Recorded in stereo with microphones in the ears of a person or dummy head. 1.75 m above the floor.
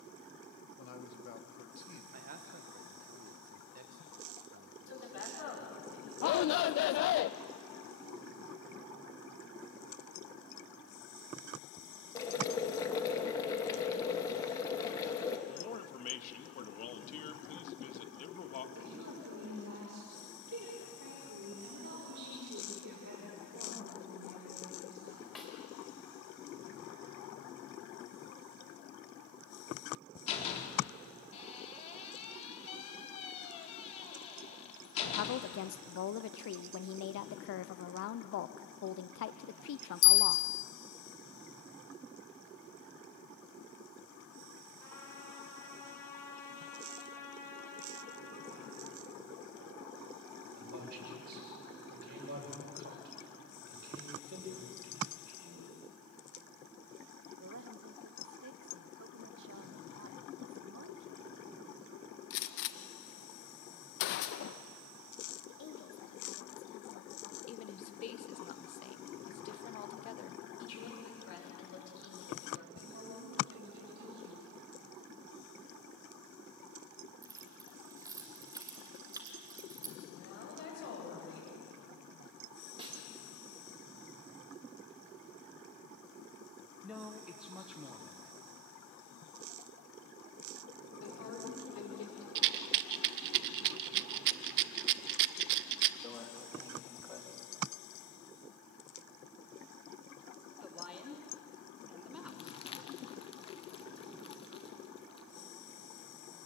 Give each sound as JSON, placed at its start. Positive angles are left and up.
{"t": 0.8, "sound": "a man speaking", "side_deg": 60, "distance_m": 3.0}
{"t": 2.1, "sound": "a man speaking", "side_deg": -45, "distance_m": 1.2}
{"t": 4.9, "sound": "a man speaking", "side_deg": 65, "distance_m": 5.0}
{"t": 6.2, "sound": "a shout", "side_deg": 65, "distance_m": 0.5}
{"t": 12.2, "sound": "boiling", "side_deg": 20, "distance_m": 2.5}
{"t": 15.5, "sound": "a man speaking", "side_deg": 45, "distance_m": 1.8}
{"t": 18.8, "sound": "a woman speaking", "side_deg": -60, "distance_m": 5.5}
{"t": 25.4, "sound": "a snare drum", "side_deg": 0, "distance_m": 5.0}
{"t": 30.3, "sound": "a door slam", "side_deg": 35, "distance_m": 3.5}
{"t": 35.0, "sound": "a woman speaking", "side_deg": 65, "distance_m": 0.7}
{"t": 40.0, "sound": "a bell", "side_deg": 65, "distance_m": 0.6}
{"t": 44.8, "sound": "a trumpet", "side_deg": 15, "distance_m": 7.5}
{"t": 50.5, "sound": "a man speaking", "side_deg": -55, "distance_m": 8.0}
{"t": 57.4, "sound": "a woman speaking", "side_deg": -65, "distance_m": 1.0}
{"t": 62.3, "sound": "a gunshot", "side_deg": 55, "distance_m": 1.1}
{"t": 65.5, "sound": "a woman speaking", "side_deg": 70, "distance_m": 2.5}
{"t": 67.5, "sound": "a woman speaking", "side_deg": 40, "distance_m": 0.8}
{"t": 70.6, "sound": "a woman speaking", "side_deg": 75, "distance_m": 8.0}
{"t": 72.8, "sound": "a woman speaking", "side_deg": -60, "distance_m": 9.0}
{"t": 77.2, "sound": "keys jangling", "side_deg": -20, "distance_m": 3.0}
{"t": 80.1, "sound": "a woman speaking", "side_deg": 65, "distance_m": 9.0}
{"t": 82.8, "sound": "a snare drum", "side_deg": -30, "distance_m": 3.5}
{"t": 86.8, "sound": "a man speaking", "side_deg": -5, "distance_m": 1.2}
{"t": 91.0, "sound": "a woman speaking", "side_deg": 85, "distance_m": 7.0}
{"t": 92.3, "sound": "a rattle", "side_deg": -60, "distance_m": 0.5}
{"t": 96.0, "sound": "a microwave", "side_deg": 15, "distance_m": 3.0}
{"t": 100.6, "sound": "a woman speaking", "side_deg": -5, "distance_m": 3.0}
{"t": 102.3, "sound": "crumpling", "side_deg": 30, "distance_m": 0.9}